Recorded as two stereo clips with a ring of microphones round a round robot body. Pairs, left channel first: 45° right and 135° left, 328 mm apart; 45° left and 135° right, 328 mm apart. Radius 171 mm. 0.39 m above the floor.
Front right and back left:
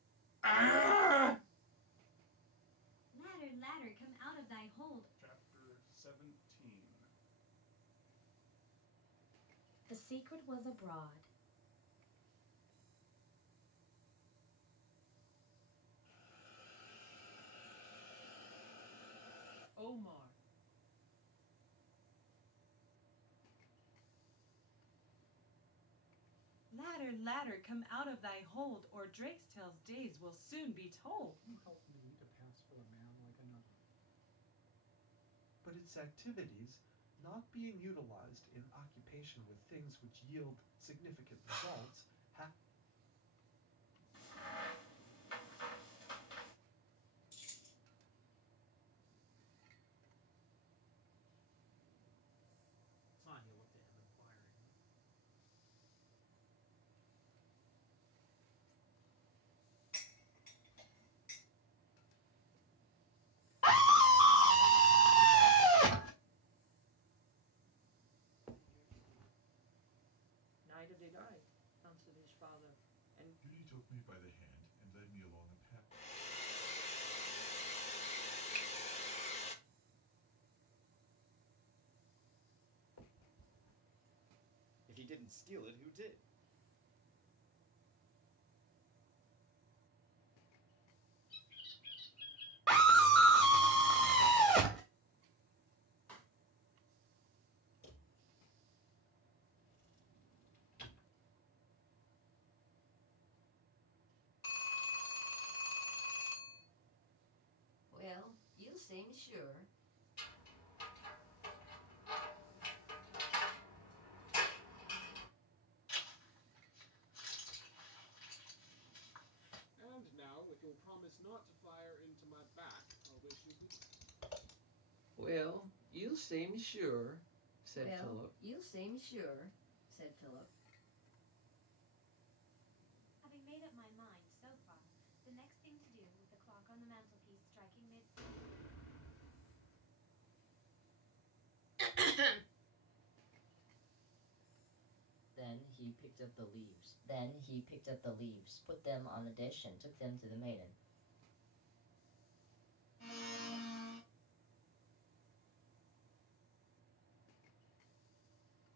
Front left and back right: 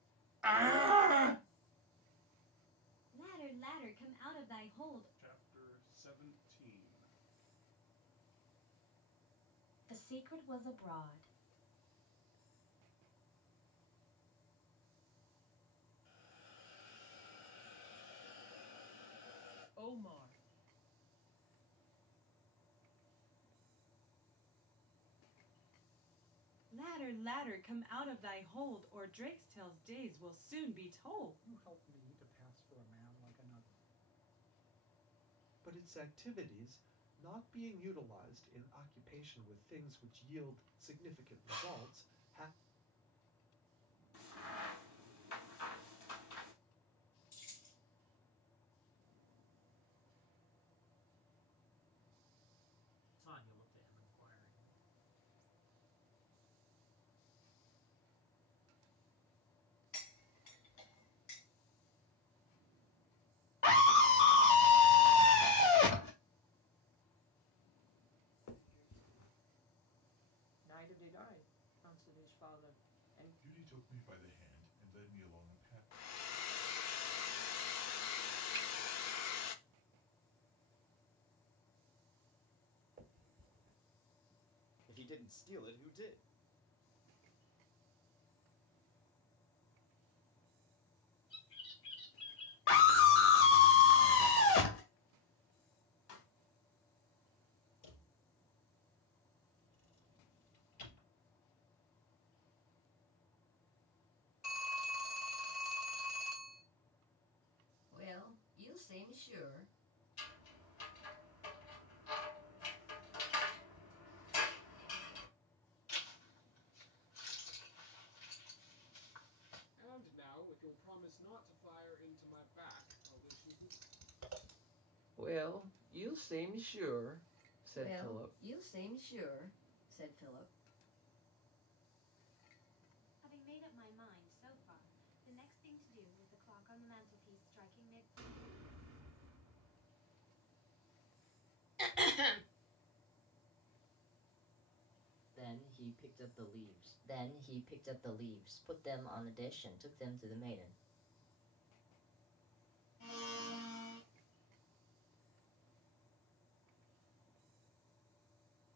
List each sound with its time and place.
0.4 s a shout: 50° right, 0.9 m; by 1.4 s 145° right, 0.9 m
3.1 s a woman speaking: 35° right, 1.5 m
5.2 s a man speaking: straight ahead, 3 m
9.9 s a woman speaking: 10° left, 2.5 m
16.1 s a hiss: 25° left, 2 m
19.8 s a woman speaking: 15° right, 2.5 m
26.7 s a woman speaking: 50° right, 1.4 m
31.4 s a man speaking: 40° right, 1.6 m
35.6 s a man speaking: 45° right, 1.9 m
41.5 s breathing: straight behind, 1.3 m
44.1 s a crack: 15° left, 2 m
47.3 s keys jangling: 20° right, 2 m
53.2 s a man speaking: 10° left, 3.5 m
59.9 s cutlery clinking: 20° left, 2.5 m
63.6 s a scream: 5° right, 2.5 m
68.5 s a finger snap: 50° left, 1.2 m
70.6 s a woman speaking: 110° left, 1.1 m
73.4 s a man speaking: 50° right, 2.0 m
75.9 s a hair dryer: 20° left, 0.6 m
78.5 s a finger snap: 70° right, 1.2 m
83.0 s a finger snap: 75° right, 1.4 m
84.9 s a man speaking: 105° left, 0.8 m
91.3 s a bird: 10° right, 3 m
92.7 s a scream: 45° left, 0.9 m
96.1 s a pop: 40° left, 1.1 m
97.8 s a drawer: 20° left, 3.5 m
104.4 s a phone ringing: 45° right, 1.6 m
107.9 s a woman speaking: 5° right, 4 m
110.2 s scissors: straight ahead, 2.5 m
115.9 s a zipper: straight ahead, 3 m
119.8 s a man speaking: 15° left, 3.5 m
122.7 s scissors: 85° right, 1.2 m
125.2 s a woman speaking: 145° left, 0.9 m
127.8 s a woman speaking: 5° right, 2 m
133.2 s a woman speaking: 15° left, 2 m
138.2 s an explosion: 95° right, 1.1 m
141.8 s throat clearing: 140° left, 1.1 m
145.4 s a man speaking: 40° right, 1.8 m
147.0 s a man speaking: 45° right, 1.7 m
153.0 s a blender: 20° left, 3.5 m